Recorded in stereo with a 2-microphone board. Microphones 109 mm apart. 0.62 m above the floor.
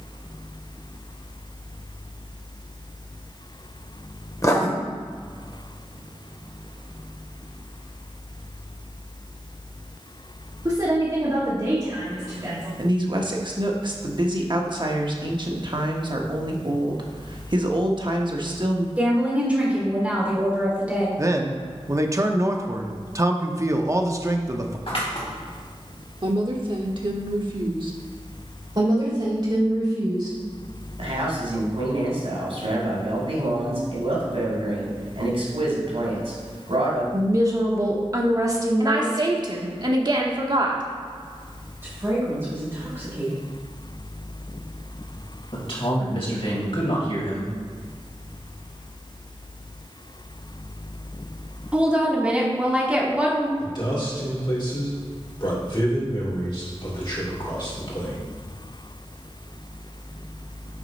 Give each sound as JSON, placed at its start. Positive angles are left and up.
{"t": 4.4, "sound": "writing", "side_deg": 30, "distance_m": 1.1}
{"t": 10.7, "sound": "a woman speaking", "side_deg": -35, "distance_m": 1.4}
{"t": 12.8, "sound": "a woman speaking", "side_deg": -45, "distance_m": 0.9}
{"t": 19.0, "sound": "a woman speaking", "side_deg": -10, "distance_m": 2.0}
{"t": 21.2, "sound": "a man speaking", "side_deg": -30, "distance_m": 0.7}
{"t": 24.9, "sound": "scissors", "side_deg": 55, "distance_m": 1.8}
{"t": 26.2, "sound": "a woman speaking", "side_deg": -50, "distance_m": 1.0}
{"t": 28.8, "sound": "a woman speaking", "side_deg": -45, "distance_m": 2.5}
{"t": 31.0, "sound": "a man speaking", "side_deg": -65, "distance_m": 2.5}
{"t": 37.1, "sound": "a woman speaking", "side_deg": -30, "distance_m": 0.9}
{"t": 38.8, "sound": "a woman speaking", "side_deg": -40, "distance_m": 1.1}
{"t": 41.8, "sound": "a woman speaking", "side_deg": -20, "distance_m": 2.5}
{"t": 45.5, "sound": "a man speaking", "side_deg": 55, "distance_m": 2.5}
{"t": 51.7, "sound": "a woman speaking", "side_deg": -10, "distance_m": 1.3}
{"t": 53.6, "sound": "a man speaking", "side_deg": 45, "distance_m": 2.5}